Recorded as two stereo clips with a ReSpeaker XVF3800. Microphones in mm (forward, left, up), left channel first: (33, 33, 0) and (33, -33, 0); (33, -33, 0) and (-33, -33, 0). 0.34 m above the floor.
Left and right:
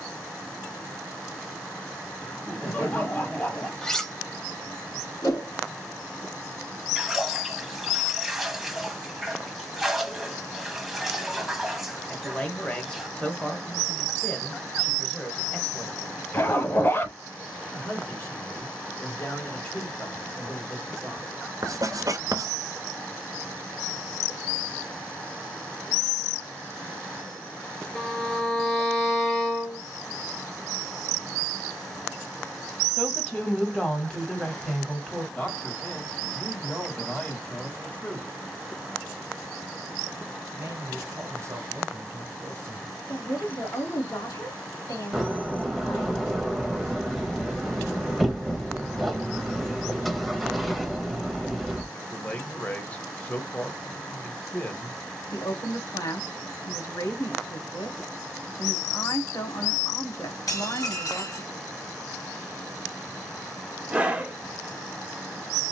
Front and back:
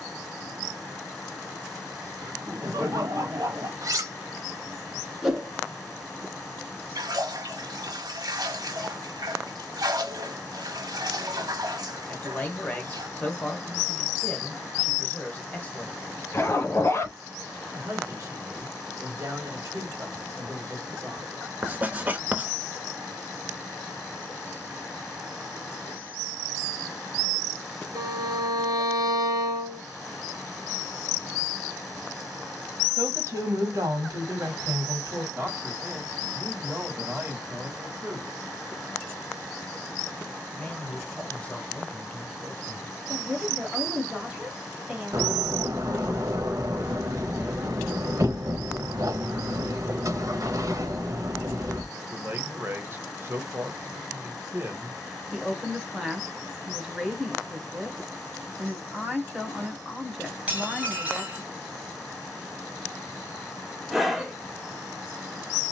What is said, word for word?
After laying her eggs, so far from becoming thin, she preserves an excellent texture. The husband she knew was down in a tree trunk in their distant valley. So the two moved on through the rectangle toward Doctor Finch. You know that I am telling the truth. Man would call himself looking to his girlfriend. But living their only daughter? And... The laying her eggs, so far from becoming thin. He opened the flask, he was raising it to his lips, and his eye fell on an object lying in the box of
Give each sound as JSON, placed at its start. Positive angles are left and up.
{"t": 2.2, "sound": "laughter", "azimuth_deg": 155, "distance_m": 2.0}
{"t": 3.8, "sound": "cutlery clinking", "azimuth_deg": 170, "distance_m": 1.0}
{"t": 5.2, "sound": "a whoosh", "azimuth_deg": 95, "distance_m": 1.5}
{"t": 7.0, "sound": "a splash", "azimuth_deg": -175, "distance_m": 0.9}
{"t": 12.1, "sound": "a man speaking", "azimuth_deg": 40, "distance_m": 1.3}
{"t": 16.3, "sound": "a zipper", "azimuth_deg": 40, "distance_m": 1.3}
{"t": 17.7, "sound": "a man speaking", "azimuth_deg": 145, "distance_m": 2.0}
{"t": 21.6, "sound": "writing", "azimuth_deg": -115, "distance_m": 0.9}
{"t": 27.9, "sound": "a violin", "azimuth_deg": 175, "distance_m": 1.3}
{"t": 33.0, "sound": "a woman speaking", "azimuth_deg": 165, "distance_m": 1.9}
{"t": 35.4, "sound": "a man speaking", "azimuth_deg": 150, "distance_m": 2.0}
{"t": 40.5, "sound": "a man speaking", "azimuth_deg": -65, "distance_m": 1.4}
{"t": 43.1, "sound": "a woman speaking", "azimuth_deg": 105, "distance_m": 3.0}
{"t": 45.1, "sound": "a door slam", "azimuth_deg": -175, "distance_m": 0.8}
{"t": 51.9, "sound": "a man speaking", "azimuth_deg": 145, "distance_m": 1.0}
{"t": 55.3, "sound": "a woman speaking", "azimuth_deg": 90, "distance_m": 2.0}
{"t": 60.5, "sound": "dishes clattering", "azimuth_deg": 110, "distance_m": 3.0}
{"t": 63.9, "sound": "a scream", "azimuth_deg": -95, "distance_m": 1.4}